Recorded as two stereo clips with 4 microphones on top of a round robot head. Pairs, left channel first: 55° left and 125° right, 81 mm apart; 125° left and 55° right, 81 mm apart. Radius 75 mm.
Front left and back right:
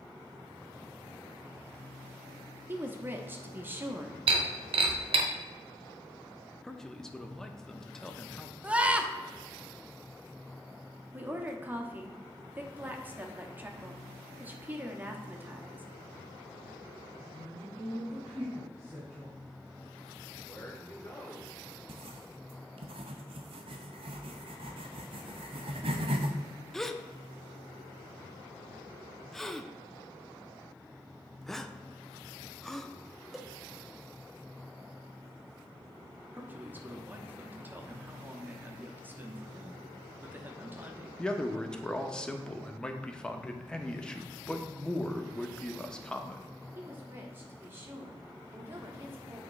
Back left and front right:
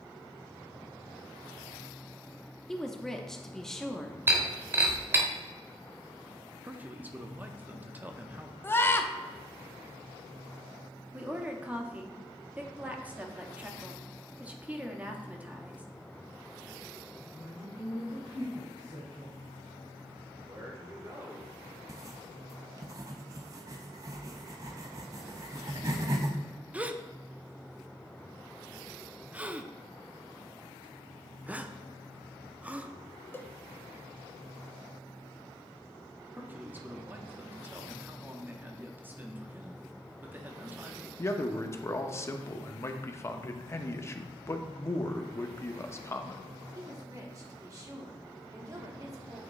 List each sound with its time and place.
2.7 s a woman speaking: 155° right, 0.8 m
4.3 s breaking glass: 120° right, 0.8 m
6.6 s a man speaking: 20° right, 0.7 m
8.6 s a scream: 170° left, 0.8 m
11.1 s a woman speaking: 100° right, 1.0 m
17.1 s a woman speaking: 70° right, 3 m
20.4 s a man speaking: 5° right, 2.0 m
21.9 s writing: 105° right, 0.5 m
26.7 s a gasp: 20° right, 0.5 m
33.3 s a cowbell: 145° left, 0.6 m
36.3 s a man speaking: 90° right, 1.0 m
41.2 s a man speaking: 130° left, 0.7 m
46.8 s a woman speaking: 70° right, 1.4 m